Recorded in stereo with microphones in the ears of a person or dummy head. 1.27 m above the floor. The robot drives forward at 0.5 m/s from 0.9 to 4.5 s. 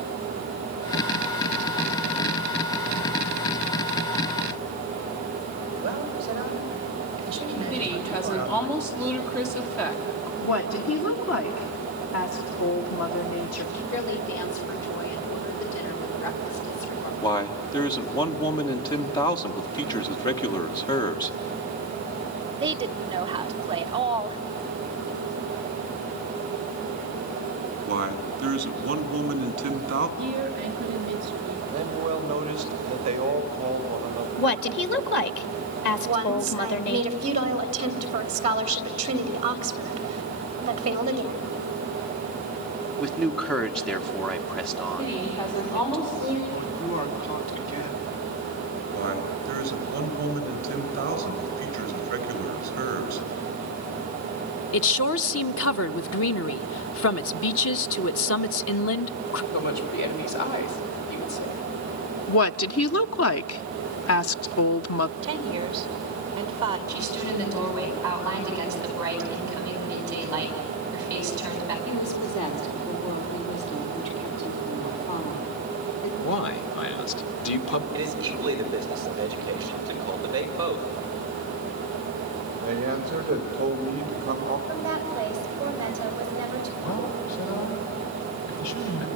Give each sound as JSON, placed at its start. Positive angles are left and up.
{"t": 5.8, "sound": "a man speaking", "side_deg": -30, "distance_m": 6.0}
{"t": 7.7, "sound": "a woman speaking", "side_deg": 15, "distance_m": 3.0}
{"t": 10.4, "sound": "a woman speaking", "side_deg": 85, "distance_m": 1.8}
{"t": 13.7, "sound": "a woman speaking", "side_deg": 70, "distance_m": 3.0}
{"t": 17.2, "sound": "a man speaking", "side_deg": 25, "distance_m": 1.5}
{"t": 22.6, "sound": "a woman speaking", "side_deg": -25, "distance_m": 0.7}
{"t": 27.9, "sound": "a man speaking", "side_deg": -50, "distance_m": 2.5}
{"t": 30.2, "sound": "a woman speaking", "side_deg": -50, "distance_m": 3.5}
{"t": 31.7, "sound": "a man speaking", "side_deg": -35, "distance_m": 1.9}
{"t": 34.4, "sound": "a woman speaking", "side_deg": 60, "distance_m": 1.5}
{"t": 36.0, "sound": "a woman speaking", "side_deg": -35, "distance_m": 3.0}
{"t": 43.0, "sound": "a man speaking", "side_deg": 5, "distance_m": 1.4}
{"t": 45.0, "sound": "a woman speaking", "side_deg": 25, "distance_m": 4.5}
{"t": 46.5, "sound": "a man speaking", "side_deg": 30, "distance_m": 3.5}
{"t": 48.9, "sound": "a man speaking", "side_deg": -50, "distance_m": 5.0}
{"t": 54.7, "sound": "a woman speaking", "side_deg": 75, "distance_m": 0.9}
{"t": 59.5, "sound": "a woman speaking", "side_deg": 55, "distance_m": 4.0}
{"t": 62.3, "sound": "a woman speaking", "side_deg": 65, "distance_m": 0.6}
{"t": 65.2, "sound": "a woman speaking", "side_deg": -25, "distance_m": 2.5}
{"t": 66.9, "sound": "a woman speaking", "side_deg": -15, "distance_m": 8.5}
{"t": 71.8, "sound": "a woman speaking", "side_deg": 35, "distance_m": 3.5}
{"t": 76.2, "sound": "a man speaking", "side_deg": 70, "distance_m": 1.4}
{"t": 77.9, "sound": "a man speaking", "side_deg": -20, "distance_m": 4.5}
{"t": 82.6, "sound": "a man speaking", "side_deg": -40, "distance_m": 1.7}
{"t": 84.7, "sound": "a woman speaking", "side_deg": -20, "distance_m": 7.0}
{"t": 86.8, "sound": "a man speaking", "side_deg": 75, "distance_m": 9.5}